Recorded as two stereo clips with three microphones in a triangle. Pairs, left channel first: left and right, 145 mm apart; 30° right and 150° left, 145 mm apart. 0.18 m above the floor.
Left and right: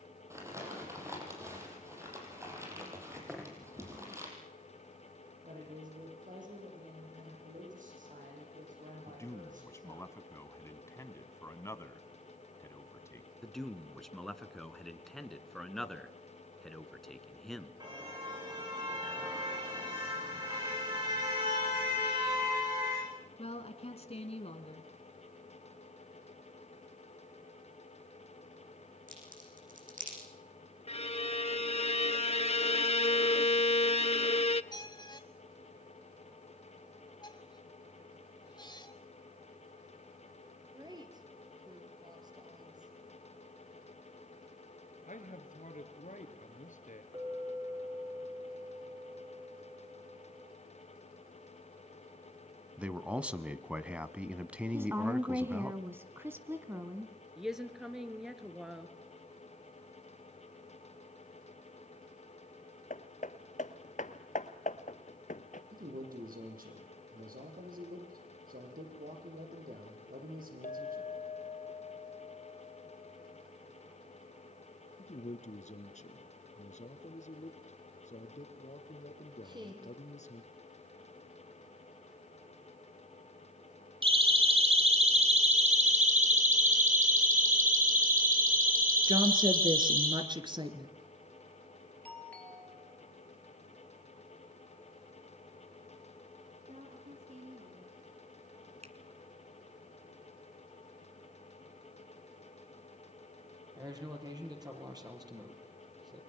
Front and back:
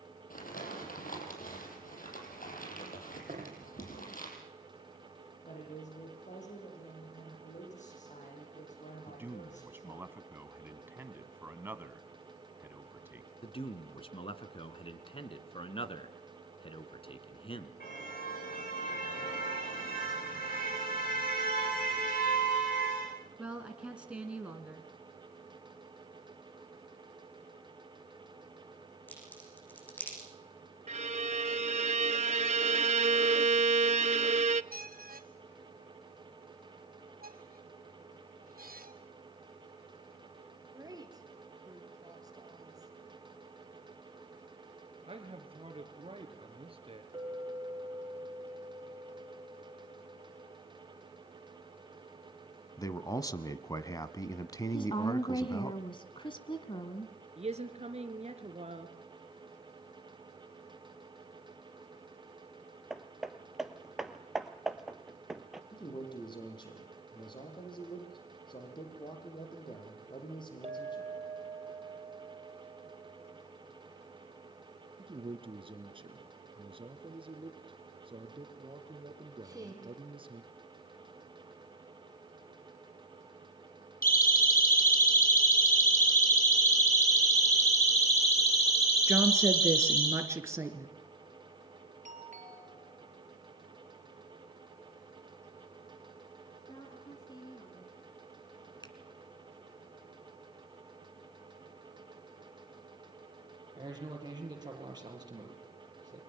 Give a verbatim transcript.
But it is with pleasure that we enter into religious society if it's run by The doom which Malefico had intended for another had overtaken. The doom which Malefico had intended for another had overtaken him. Well, I can't stay any longer. I have taught it right on this day. They were also made quite happy in obtaining His the articles about. His iron gray hair was crisply curling. He isn't coming yet a while. He worked in his own chair, and as often as he looked, saw Dick walking up and down, rubbing his hands and cheeks. He went to his own chair, and as often as he looked, saw Dick walking up and down, sí. rubbing his hands. John said this in much excitement. There is no occasion to trouble ourselves to move, said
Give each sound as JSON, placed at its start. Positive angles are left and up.
{"t": 0.3, "sound": "crumpling", "azimuth_deg": -20, "distance_m": 6.5}
{"t": 3.3, "sound": "a dropped coin", "azimuth_deg": -175, "distance_m": 3.5}
{"t": 5.5, "sound": "a woman speaking", "azimuth_deg": -65, "distance_m": 8.0}
{"t": 9.1, "sound": "a man speaking", "azimuth_deg": 105, "distance_m": 1.4}
{"t": 13.4, "sound": "a man speaking", "azimuth_deg": 5, "distance_m": 1.8}
{"t": 17.8, "sound": "a car horn", "azimuth_deg": -30, "distance_m": 9.0}
{"t": 23.4, "sound": "a woman speaking", "azimuth_deg": 70, "distance_m": 1.9}
{"t": 29.1, "sound": "a crack", "azimuth_deg": -110, "distance_m": 9.5}
{"t": 30.9, "sound": "a violin", "azimuth_deg": 125, "distance_m": 0.6}
{"t": 34.7, "sound": "a squeak", "azimuth_deg": 150, "distance_m": 1.0}
{"t": 40.7, "sound": "a woman speaking", "azimuth_deg": -150, "distance_m": 3.5}
{"t": 45.0, "sound": "a man speaking", "azimuth_deg": 105, "distance_m": 3.0}
{"t": 47.1, "sound": "a clink", "azimuth_deg": -145, "distance_m": 5.5}
{"t": 52.8, "sound": "a man speaking", "azimuth_deg": -20, "distance_m": 1.1}
{"t": 54.7, "sound": "a woman speaking", "azimuth_deg": -25, "distance_m": 1.5}
{"t": 57.4, "sound": "a woman speaking", "azimuth_deg": -175, "distance_m": 2.0}
{"t": 62.9, "sound": "hammering", "azimuth_deg": 60, "distance_m": 1.0}
{"t": 65.7, "sound": "a man speaking", "azimuth_deg": -90, "distance_m": 7.0}
{"t": 70.6, "sound": "a clink", "azimuth_deg": 105, "distance_m": 2.5}
{"t": 75.0, "sound": "a man speaking", "azimuth_deg": 105, "distance_m": 2.5}
{"t": 79.4, "sound": "a woman speaking", "azimuth_deg": -145, "distance_m": 6.0}
{"t": 84.0, "sound": "a siren", "azimuth_deg": -35, "distance_m": 6.5}
{"t": 89.1, "sound": "a woman speaking", "azimuth_deg": -140, "distance_m": 2.5}
{"t": 92.0, "sound": "a doorbell", "azimuth_deg": 170, "distance_m": 4.0}
{"t": 96.7, "sound": "a woman speaking", "azimuth_deg": -85, "distance_m": 2.5}
{"t": 98.8, "sound": "a finger snap", "azimuth_deg": -80, "distance_m": 1.9}
{"t": 103.8, "sound": "a man speaking", "azimuth_deg": -150, "distance_m": 5.5}